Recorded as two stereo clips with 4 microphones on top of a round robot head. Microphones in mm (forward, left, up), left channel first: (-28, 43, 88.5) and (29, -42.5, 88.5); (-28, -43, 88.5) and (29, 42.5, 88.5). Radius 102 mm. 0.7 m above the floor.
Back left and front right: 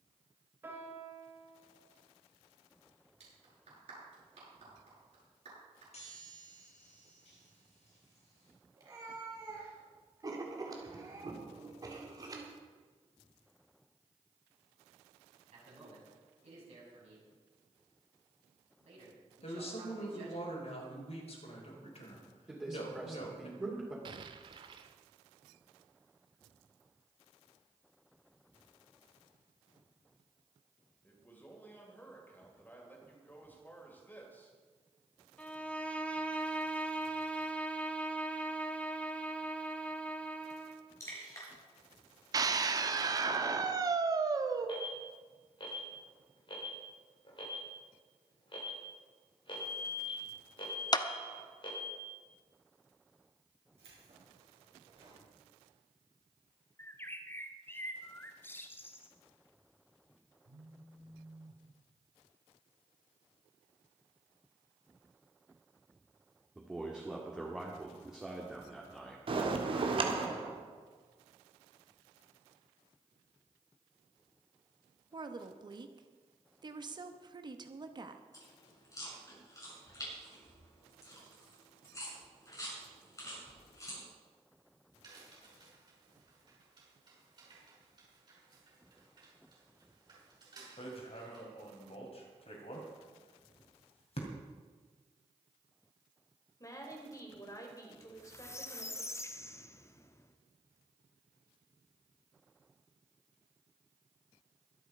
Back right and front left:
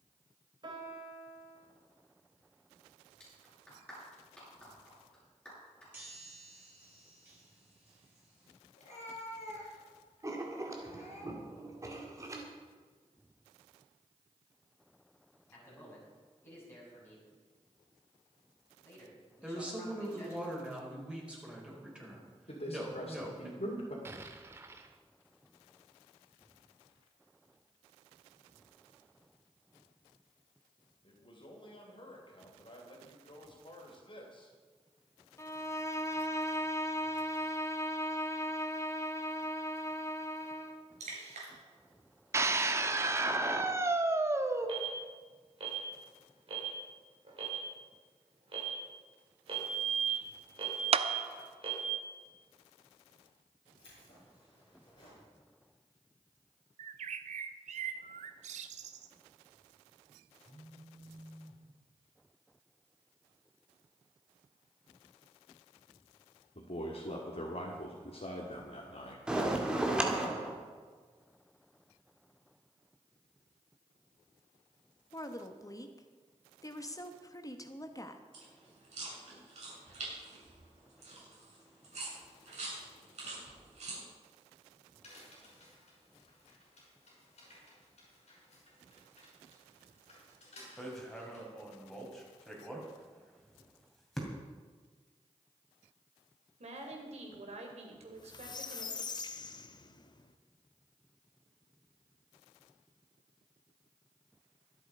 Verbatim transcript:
There is someone over the water now who weeps when I don't return. Did they no, suppress no, it? Rude, but... It was only on her account that I let you go as far as this. The boys slept with their rifles beside them that night. Poor little Bleak. They were so pretty to look at. Sledgehammer on mulch. Take one. Mad indeed would I be to expect a commitment.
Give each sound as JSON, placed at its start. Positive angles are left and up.
{"t": 0.6, "sound": "a piano", "azimuth_deg": 15, "distance_m": 4.0}
{"t": 3.2, "sound": "a clap", "azimuth_deg": -45, "distance_m": 7.5}
{"t": 5.9, "sound": "a chime", "azimuth_deg": 125, "distance_m": 6.0}
{"t": 8.8, "sound": "a cat meowing", "azimuth_deg": -110, "distance_m": 4.5}
{"t": 10.2, "sound": "writing", "azimuth_deg": -5, "distance_m": 2.0}
{"t": 15.5, "sound": "a man speaking", "azimuth_deg": -55, "distance_m": 7.0}
{"t": 19.4, "sound": "a woman speaking", "azimuth_deg": 135, "distance_m": 4.0}
{"t": 22.5, "sound": "a man speaking", "azimuth_deg": -135, "distance_m": 3.0}
{"t": 24.1, "sound": "an explosion", "azimuth_deg": -10, "distance_m": 0.5}
{"t": 31.0, "sound": "a man speaking", "azimuth_deg": -165, "distance_m": 2.5}
{"t": 35.4, "sound": "a violin", "azimuth_deg": -165, "distance_m": 1.3}
{"t": 41.0, "sound": "dripping", "azimuth_deg": 60, "distance_m": 4.0}
{"t": 42.3, "sound": "a scream", "azimuth_deg": -5, "distance_m": 1.3}
{"t": 44.7, "sound": "an alarm", "azimuth_deg": 90, "distance_m": 3.5}
{"t": 50.9, "sound": "a clap", "azimuth_deg": 75, "distance_m": 0.8}
{"t": 53.8, "sound": "keys jangling", "azimuth_deg": -80, "distance_m": 7.0}
{"t": 56.8, "sound": "a bird", "azimuth_deg": 55, "distance_m": 0.6}
{"t": 60.5, "sound": "a phone buzzing", "azimuth_deg": -30, "distance_m": 1.9}
{"t": 66.5, "sound": "a man speaking", "azimuth_deg": -140, "distance_m": 1.7}
{"t": 69.3, "sound": "a bell", "azimuth_deg": -25, "distance_m": 1.9}
{"t": 75.1, "sound": "a woman speaking", "azimuth_deg": -80, "distance_m": 1.1}
{"t": 78.3, "sound": "chewing", "azimuth_deg": 65, "distance_m": 7.5}
{"t": 85.0, "sound": "a crack", "azimuth_deg": -105, "distance_m": 6.0}
{"t": 90.8, "sound": "hammering", "azimuth_deg": 150, "distance_m": 2.5}
{"t": 96.6, "sound": "a woman speaking", "azimuth_deg": 65, "distance_m": 3.0}
{"t": 98.0, "sound": "a squeak", "azimuth_deg": -170, "distance_m": 0.7}